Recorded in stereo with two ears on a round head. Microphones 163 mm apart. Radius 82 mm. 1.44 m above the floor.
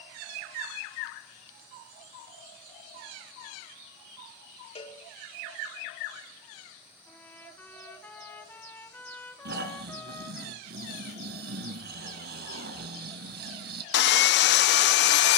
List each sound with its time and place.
4.8 s a cowbell: 35° left (ahead or behind), 4 m
7.1 s a trumpet: 10° left (ahead or behind), 3 m
9.4 s snoring: 60° right (ahead or behind), 3 m
13.9 s sawing: 65° left (ahead or behind), 0.6 m